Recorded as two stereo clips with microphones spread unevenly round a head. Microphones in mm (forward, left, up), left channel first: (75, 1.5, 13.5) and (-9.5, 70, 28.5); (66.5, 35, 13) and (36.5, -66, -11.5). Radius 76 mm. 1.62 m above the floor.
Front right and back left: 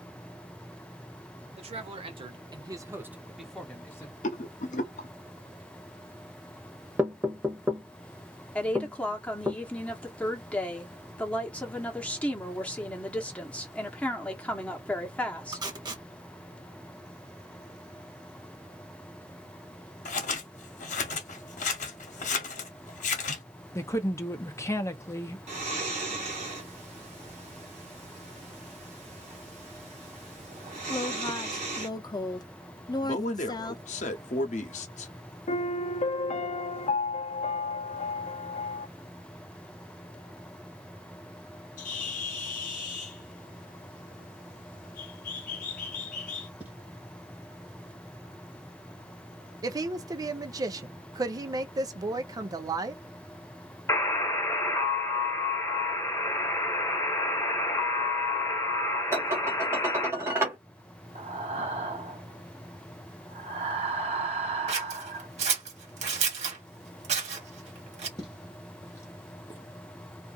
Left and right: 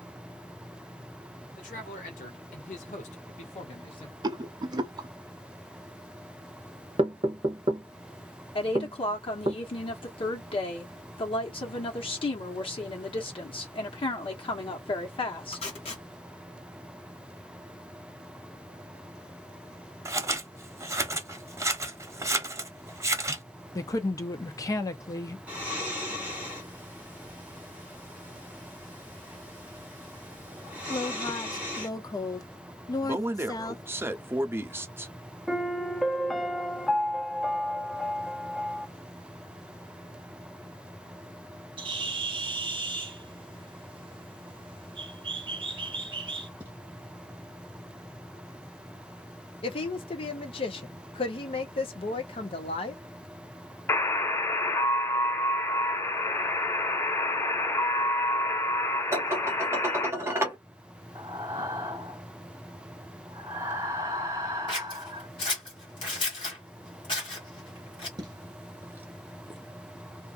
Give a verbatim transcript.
The traveler entered, and his host put before him a simple. At eight o'clock on the evening of the third day, the lights of another steamer were seen in the distance, and apparently coming up very fast. They couldn't do it mechanically. Low hot, low cold, north, Bow and south. Arrow set for beasts. If he was to be a magician, could he make this boy come to life?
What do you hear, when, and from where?
1.6 s a man speaking: 115° left, 1.3 m; by 4.1 s 25° left, 1.0 m
4.2 s a rattle: 50° right, 0.6 m
7.0 s knocking: 155° right, 0.9 m
8.6 s a woman speaking: 40° left, 1.2 m
15.5 s tape being pulled: 95° left, 1.7 m
20.1 s scissors: 45° right, 0.9 m
23.8 s a woman speaking: 30° left, 0.7 m
25.5 s snoring: 165° left, 1.0 m
30.9 s a woman speaking: 15° left, 0.6 m
33.0 s a man speaking: 40° right, 0.8 m
35.5 s a piano: 15° right, 0.6 m
41.8 s a bird: 60° right, 0.8 m
46.6 s footsteps: 175° left, 1.7 m
49.6 s a woman speaking: 95° left, 0.7 m
53.9 s a buzzer: 25° left, 1.8 m
59.1 s dishes clattering: 175° left, 0.7 m
61.1 s breathing: 170° right, 0.6 m
64.7 s scissors: 125° left, 1.3 m
68.2 s footsteps: 80° right, 1.7 m; by 69.6 s 20° left, 1.6 m